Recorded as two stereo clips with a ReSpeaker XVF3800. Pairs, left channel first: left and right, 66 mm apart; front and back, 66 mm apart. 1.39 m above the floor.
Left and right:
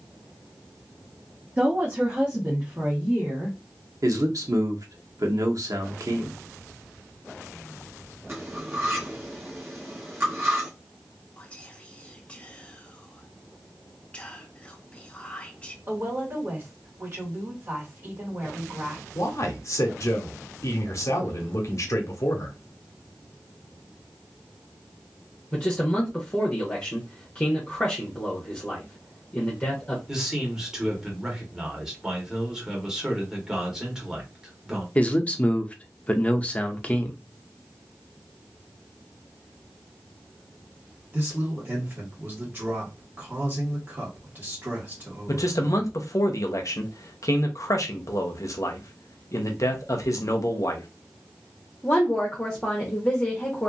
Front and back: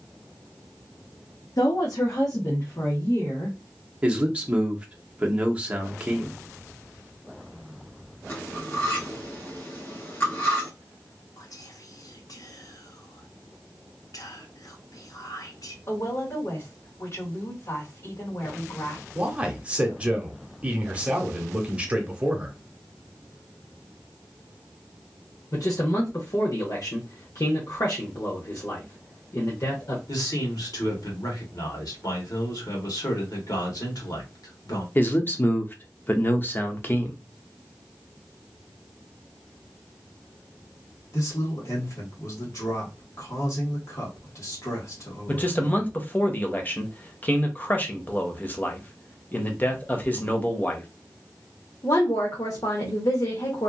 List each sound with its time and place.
1.6 s a woman speaking: 20° right, 0.5 m; by 3.9 s 30° right, 1.7 m
4.0 s a man speaking: 110° right, 0.8 m
8.3 s cutlery clinking: 45° right, 1.2 m
11.4 s whispering: 20° left, 0.7 m
15.9 s a woman speaking: 45° right, 1.8 m
19.1 s a man speaking: 115° left, 0.8 m
25.5 s a man speaking: 20° left, 0.9 m
30.1 s a man speaking: 10° right, 1.3 m
35.0 s a man speaking: 35° left, 0.5 m
41.1 s a man speaking: 30° right, 1.5 m
45.3 s a man speaking: 60° left, 0.7 m
51.8 s a woman speaking: 25° left, 0.8 m